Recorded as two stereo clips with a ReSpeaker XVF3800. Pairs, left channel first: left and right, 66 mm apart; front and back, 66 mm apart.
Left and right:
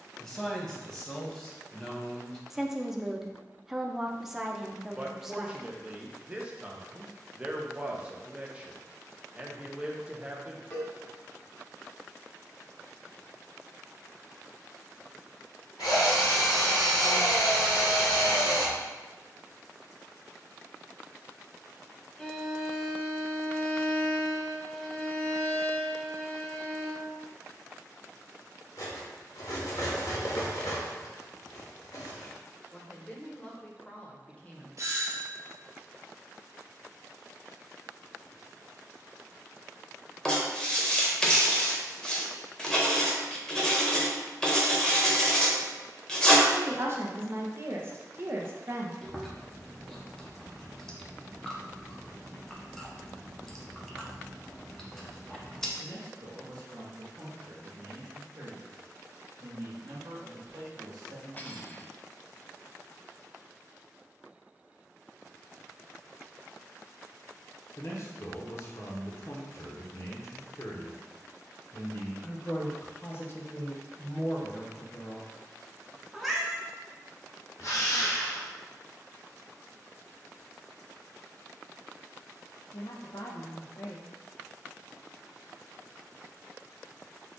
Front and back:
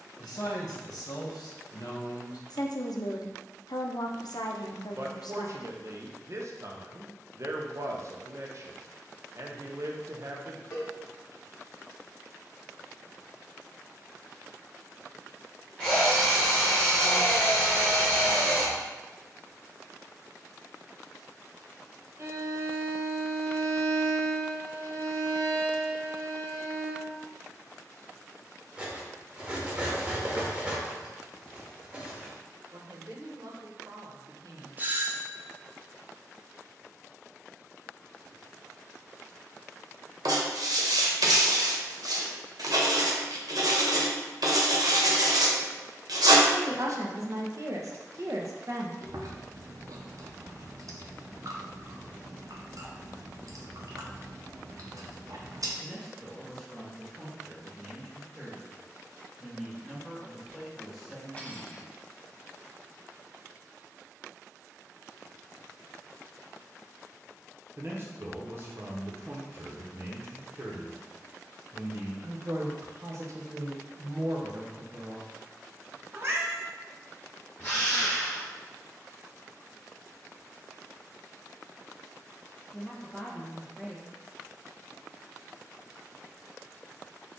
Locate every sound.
0.2 s a man speaking: 10° left, 1.3 m
2.5 s a woman speaking: 5° right, 0.6 m
4.9 s a man speaking: 155° right, 0.7 m
10.7 s a cowbell: 35° left, 1.9 m
15.8 s a drill: 70° left, 2.0 m
22.2 s a violin: 165° left, 1.4 m
28.8 s cutlery clinking: 110° left, 1.1 m
32.7 s a woman speaking: 160° left, 0.9 m
34.8 s a doorbell: 120° right, 0.8 m
40.2 s writing: 170° left, 1.0 m
46.5 s a woman speaking: 140° right, 0.8 m
49.0 s chewing: 175° left, 0.7 m
55.8 s a man speaking: 95° right, 1.9 m
61.4 s cutlery clinking: 50° left, 0.6 m
67.8 s a man speaking: 130° left, 0.9 m
72.2 s a woman speaking: 140° left, 1.0 m
76.1 s a cat meowing: 175° right, 0.9 m
77.6 s a drill: 55° left, 1.8 m
82.7 s a woman speaking: 85° left, 0.5 m